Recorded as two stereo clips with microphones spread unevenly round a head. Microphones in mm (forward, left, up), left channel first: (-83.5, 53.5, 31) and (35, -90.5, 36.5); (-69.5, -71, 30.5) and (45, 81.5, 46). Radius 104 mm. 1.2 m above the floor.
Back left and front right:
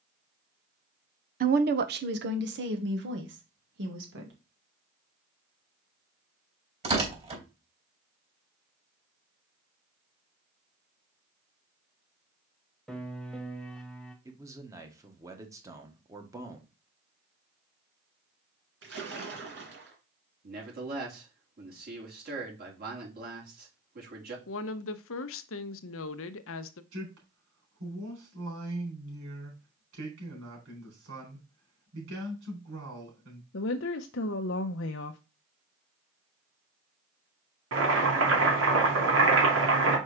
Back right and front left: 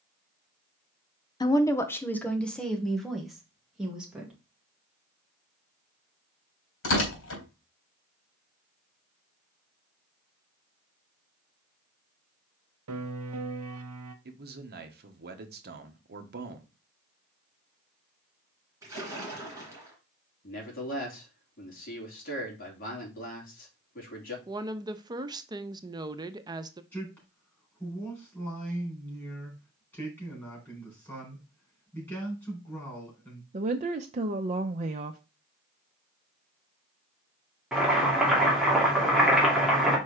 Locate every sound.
1.4 s a woman speaking: 70° right, 0.8 m; by 4.3 s 35° right, 2 m
6.8 s tearing paper: 105° right, 3.5 m
12.9 s a piano: 45° left, 0.8 m
14.2 s a man speaking: 25° left, 1.3 m
18.8 s a splash: 20° right, 2.5 m
20.4 s a man speaking: 85° right, 3.5 m
24.5 s a woman speaking: 125° left, 0.7 m
26.9 s a man speaking: 50° right, 4 m
33.5 s a woman speaking: 105° left, 0.6 m
37.7 s boiling: 35° right, 2.5 m